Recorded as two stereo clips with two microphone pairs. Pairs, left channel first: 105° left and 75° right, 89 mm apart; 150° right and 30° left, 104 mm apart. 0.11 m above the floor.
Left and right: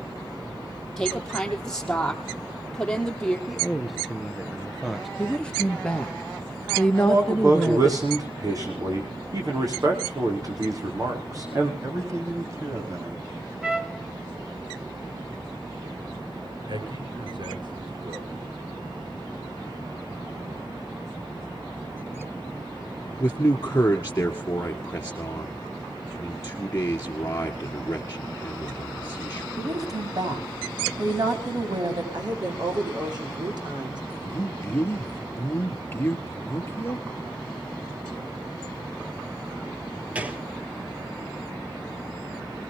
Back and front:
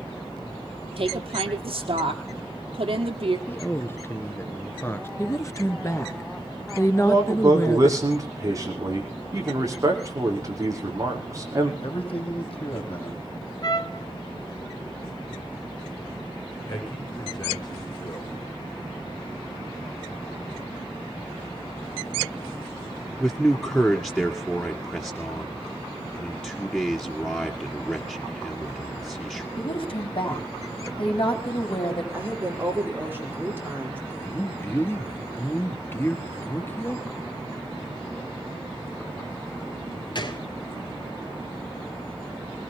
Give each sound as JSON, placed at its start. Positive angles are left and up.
{"t": 1.0, "sound": "a woman speaking", "azimuth_deg": 25, "distance_m": 2.5}
{"t": 3.5, "sound": "a man speaking", "azimuth_deg": -170, "distance_m": 1.1}
{"t": 5.2, "sound": "a woman speaking", "azimuth_deg": 170, "distance_m": 1.5}
{"t": 7.0, "sound": "a man speaking", "azimuth_deg": -30, "distance_m": 5.5}
{"t": 11.8, "sound": "a man speaking", "azimuth_deg": -130, "distance_m": 5.0}
{"t": 13.6, "sound": "a trumpet", "azimuth_deg": -155, "distance_m": 0.8}
{"t": 16.7, "sound": "a man speaking", "azimuth_deg": -100, "distance_m": 7.5}
{"t": 23.2, "sound": "a man speaking", "azimuth_deg": 135, "distance_m": 1.8}
{"t": 29.6, "sound": "a woman speaking", "azimuth_deg": -120, "distance_m": 5.5}
{"t": 32.1, "sound": "a woman speaking", "azimuth_deg": -40, "distance_m": 5.5}
{"t": 34.1, "sound": "a man speaking", "azimuth_deg": 150, "distance_m": 1.6}
{"t": 40.1, "sound": "a gunshot", "azimuth_deg": -145, "distance_m": 1.5}